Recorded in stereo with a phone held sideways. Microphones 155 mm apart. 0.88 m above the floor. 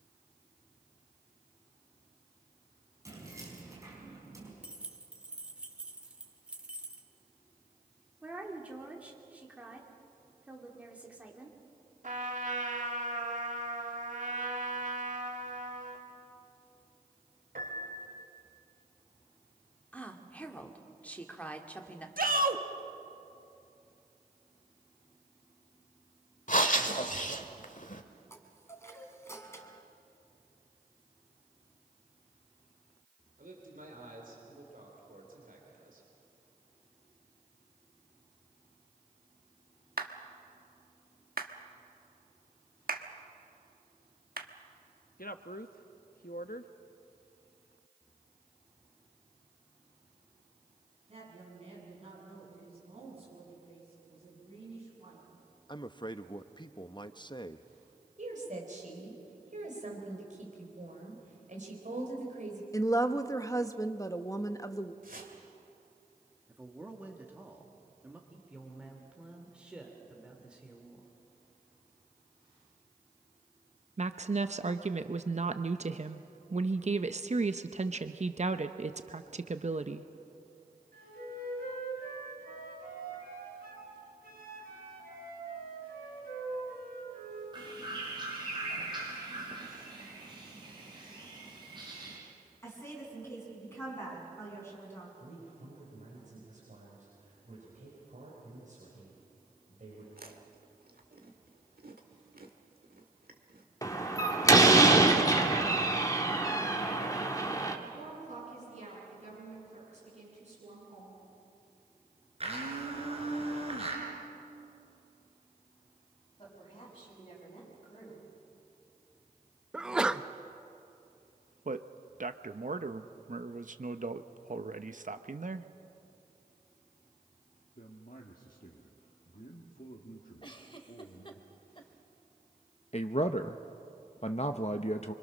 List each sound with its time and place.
3.0 s keys jangling: 20° right (ahead or behind), 5 m
4.6 s keys jangling: 5° right (ahead or behind), 1.6 m
8.2 s a woman speaking: 10° right (ahead or behind), 3 m
12.0 s a trumpet: 55° right (ahead or behind), 2 m
17.6 s a piano: 70° right (ahead or behind), 3.5 m
19.9 s a woman speaking: 10° left (ahead or behind), 1.8 m
22.2 s a shout: 65° right (ahead or behind), 1.5 m
26.5 s breathing: 55° left (ahead or behind), 1.3 m
28.3 s a chime: 15° left (ahead or behind), 2 m
33.4 s a man speaking: 60° right (ahead or behind), 3.5 m
40.0 s a clap: 70° right (ahead or behind), 1.3 m
45.2 s a woman speaking: 70° left (ahead or behind), 0.8 m
51.1 s a woman speaking: 40° right (ahead or behind), 8.5 m
55.7 s a man speaking: 30° left (ahead or behind), 0.8 m
58.2 s a woman speaking: 50° right (ahead or behind), 5 m
62.7 s a woman speaking: 20° left (ahead or behind), 1.0 m
65.0 s a whoosh: 65° right (ahead or behind), 2.5 m
66.5 s a man speaking: 10° right (ahead or behind), 1.6 m
68.3 s a man speaking: 5° right (ahead or behind), 2.5 m
74.0 s a woman speaking: 45° right (ahead or behind), 0.7 m
80.9 s a flute: 80° right, 7 m
87.5 s a bird: 30° right (ahead or behind), 7 m
92.6 s a woman speaking: 15° left (ahead or behind), 6.5 m
95.2 s a man speaking: 55° right (ahead or behind), 5 m
100.2 s chewing: 75° right (ahead or behind), 1.6 m
103.8 s a door slam: 20° left (ahead or behind), 1.7 m
107.9 s a woman speaking: 45° right (ahead or behind), 10 m
112.4 s a blender: 40° right (ahead or behind), 4.5 m
116.4 s a woman speaking: 35° left (ahead or behind), 7 m
119.7 s a sneeze: 5° right (ahead or behind), 0.6 m
121.7 s a man speaking: 55° right (ahead or behind), 0.8 m
127.8 s a man speaking: 60° left (ahead or behind), 1.5 m
130.4 s a giggle: 30° left (ahead or behind), 1.5 m
132.9 s a man speaking: 45° left (ahead or behind), 0.6 m